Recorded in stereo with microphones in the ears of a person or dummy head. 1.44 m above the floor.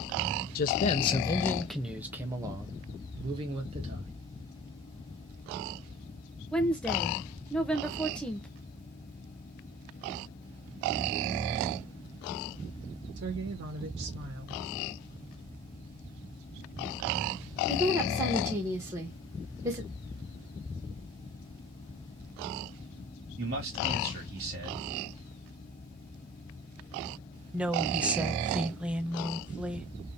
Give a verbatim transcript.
Just then, some Indian canoes came along, moving with the tide. Wednesday, November fourteenth. Sergei Ivanovich smiled. They got up simultaneously. This is... You must answer, he said. No, he said faintly and mournfully.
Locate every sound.
0.6 s a man speaking: 45° left (ahead or behind), 0.7 m; by 4.1 s 40° right (ahead or behind), 1.8 m
6.5 s a woman speaking: centre (ahead or behind), 0.9 m
13.2 s a woman speaking: 65° right (ahead or behind), 1.2 m
17.7 s a woman speaking: 20° right (ahead or behind), 1.6 m
23.4 s a man speaking: 60° right (ahead or behind), 2.5 m
27.5 s a woman speaking: 10° right (ahead or behind), 0.6 m